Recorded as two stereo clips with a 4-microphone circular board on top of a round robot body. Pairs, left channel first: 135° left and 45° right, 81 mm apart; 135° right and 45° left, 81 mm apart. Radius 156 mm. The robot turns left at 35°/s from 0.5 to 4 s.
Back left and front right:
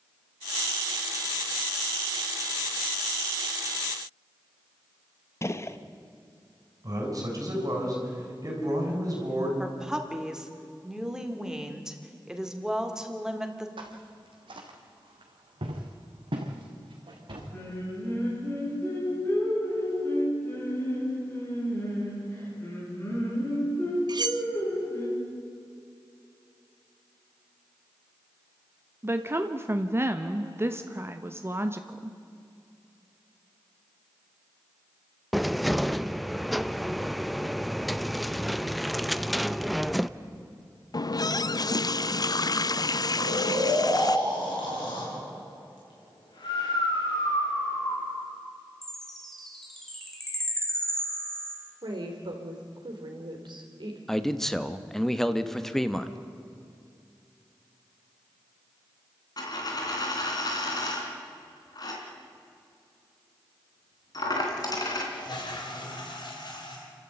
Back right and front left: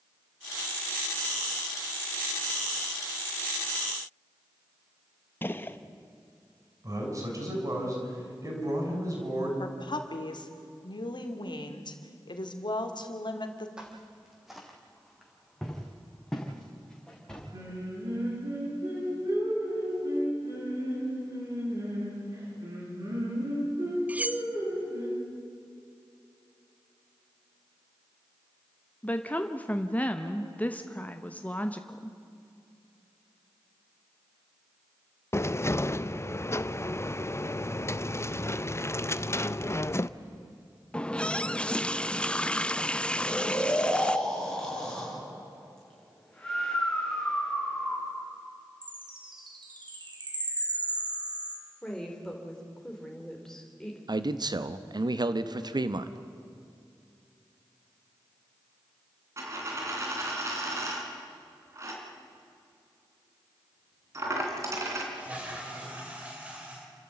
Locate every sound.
5.4 s a gunshot: 175° left, 1.2 m
6.8 s a man speaking: straight ahead, 5.5 m
9.6 s a woman speaking: 125° right, 2 m
13.8 s footsteps: 35° right, 1.8 m; by 17.4 s 55° right, 3.5 m
17.5 s singing: 75° left, 10 m
24.1 s cutlery clinking: 25° right, 0.8 m
29.0 s a woman speaking: 75° right, 1.3 m
35.3 s a cupboard door: 135° right, 0.7 m
40.9 s a running tap: 150° left, 0.6 m
43.2 s snoring: 145° left, 6 m
48.8 s a chime: 50° left, 3.5 m
51.8 s a woman speaking: 55° right, 4 m
54.1 s a man speaking: 50° left, 0.9 m
59.4 s a dropped coin: 95° left, 3 m
65.1 s a toilet flushing: 115° left, 3.5 m